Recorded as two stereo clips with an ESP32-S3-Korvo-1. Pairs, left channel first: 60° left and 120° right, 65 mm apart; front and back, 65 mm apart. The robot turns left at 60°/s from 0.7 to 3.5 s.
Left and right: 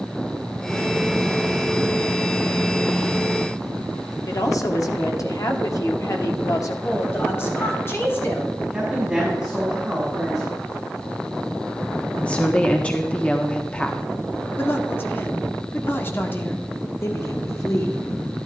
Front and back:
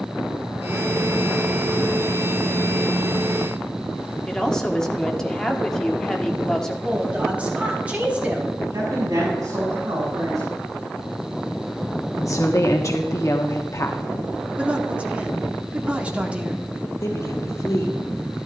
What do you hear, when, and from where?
4.3 s a woman speaking: 80° left, 1.4 m
6.8 s a woman speaking: 110° left, 3.5 m
8.6 s a man speaking: 160° left, 5.5 m
12.2 s a woman speaking: 5° right, 1.2 m
14.6 s a man speaking: 110° left, 1.5 m
17.0 s a woman speaking: 25° left, 2 m